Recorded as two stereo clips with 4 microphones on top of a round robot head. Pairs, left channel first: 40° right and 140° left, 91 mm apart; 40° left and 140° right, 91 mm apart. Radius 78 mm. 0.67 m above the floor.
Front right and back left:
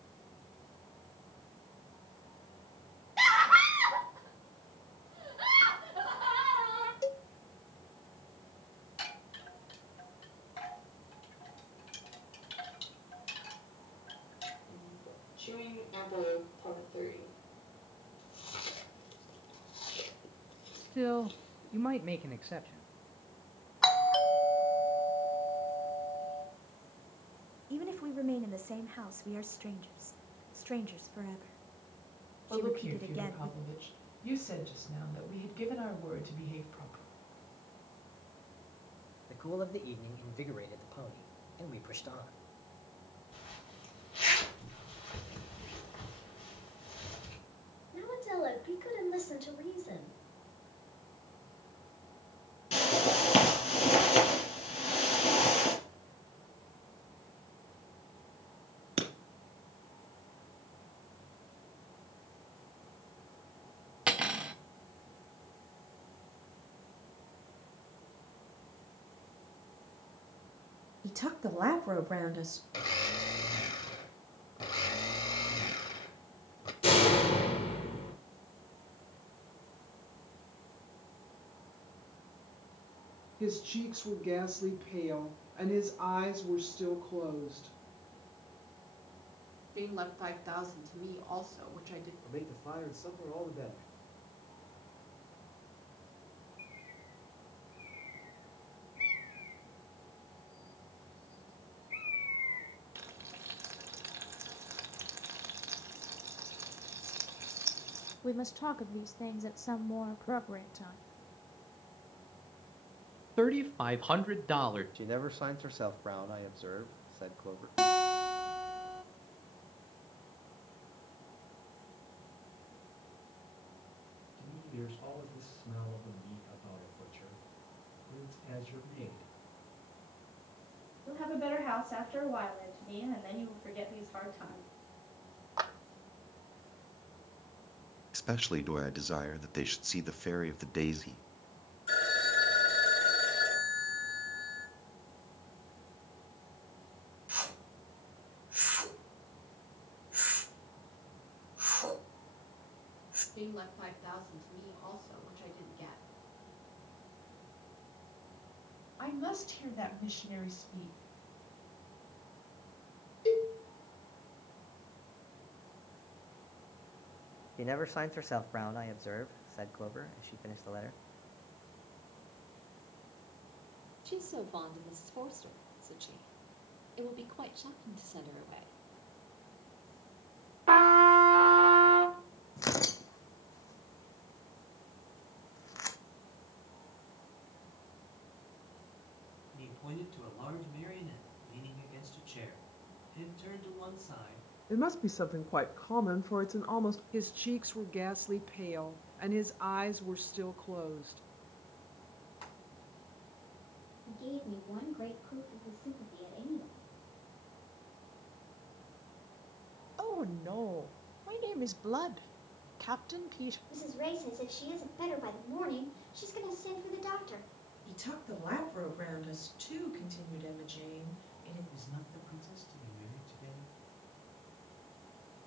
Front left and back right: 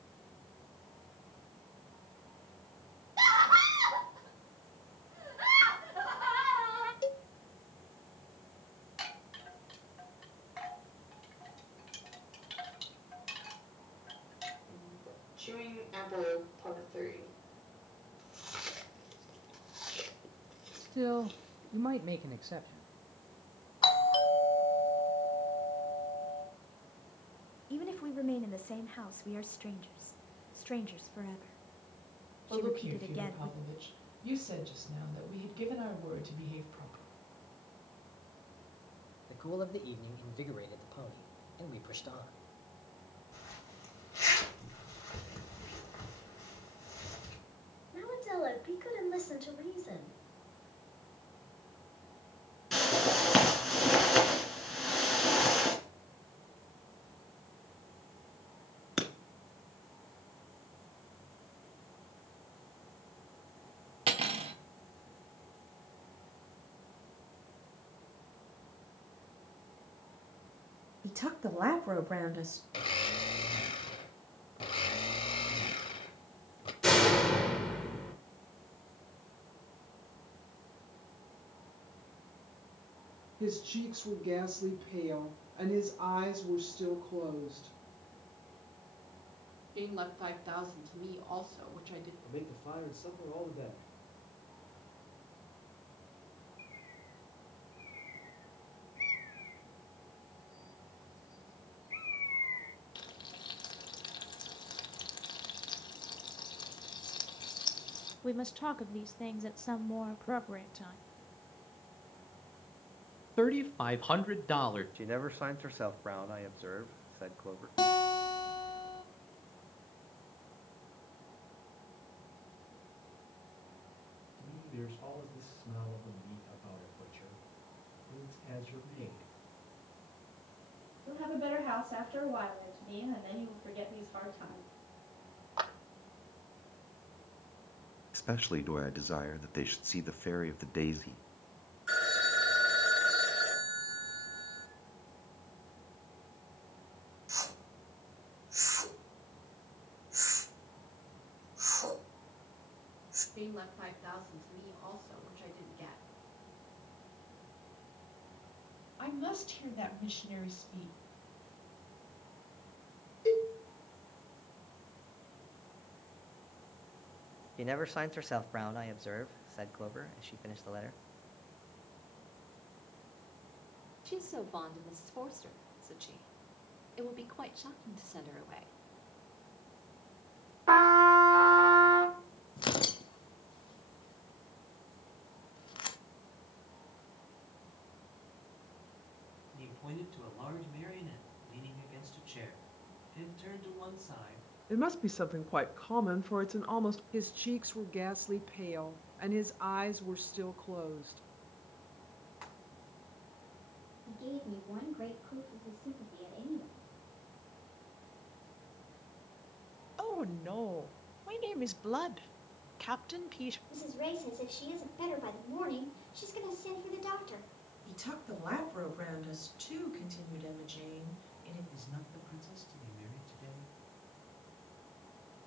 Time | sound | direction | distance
3.2 | a scream | 130° right | 1.4 m
7.0 | a cowbell | 5° left | 0.6 m
9.0 | a chime | 55° right | 6 m
14.7 | chewing | 55° right | 1.4 m
20.8 | a man speaking | 150° right | 0.6 m
23.8 | a doorbell | 45° left | 2.0 m
27.7 | a woman speaking | 95° left | 0.9 m
32.5 | a woman speaking | 105° right | 4 m
39.3 | a man speaking | 10° left | 1.3 m
43.3 | a zipper | 20° right | 3.5 m
47.9 | a woman speaking | 40° right | 4 m
52.7 | a whoosh | 50° right | 3 m
59.0 | breaking glass | 130° left | 1.3 m
64.1 | cutlery clinking | 140° right | 1.1 m
71.0 | a woman speaking | 170° left | 1.2 m
72.7 | a blender | 5° left | 0.6 m
76.8 | a door slam | 45° right | 1.8 m
83.4 | a woman speaking | 145° right | 1.7 m
89.8 | a woman speaking | 165° right | 2.5 m
92.2 | a man speaking | 20° left | 1.9 m
96.6 | a bird | 20° right | 0.7 m
103.0 | frying | 80° left | 0.9 m
108.2 | a woman speaking | 35° right | 0.5 m
113.4 | a man speaking | 90° left | 1.0 m
115.0 | a man speaking | 155° left | 0.9 m
117.8 | a guitar | 60° left | 1.8 m
124.4 | a man speaking | 35° right | 4 m
131.1 | a woman speaking | 120° right | 4 m
135.6 | a clap | 170° right | 0.9 m
138.1 | a man speaking | 50° left | 0.7 m
141.9 | a phone ringing | 60° right | 5.5 m
147.3 | a whoosh | 155° right | 1.1 m
153.3 | a woman speaking | 75° right | 3 m
159.0 | a woman speaking | 5° left | 4 m
163.2 | a cowbell | 20° right | 2.5 m
167.6 | a man speaking | 60° right | 0.7 m
174.1 | a woman speaking | 140° left | 1.8 m
180.7 | a trumpet | 170° left | 0.9 m
182.6 | tearing paper | 15° left | 0.5 m
189.5 | a man speaking | 65° right | 5.5 m
194.7 | a woman speaking | 45° right | 0.6 m
197.1 | a woman speaking | straight behind | 0.7 m
202.4 | frying | 65° right | 5.5 m
204.1 | a woman speaking | 80° right | 2 m
210.0 | a woman speaking | 135° left | 0.8 m
213.7 | a woman speaking | 5° left | 3.5 m
217.9 | a woman speaking | 55° right | 6 m
221.7 | a man speaking | 50° right | 5 m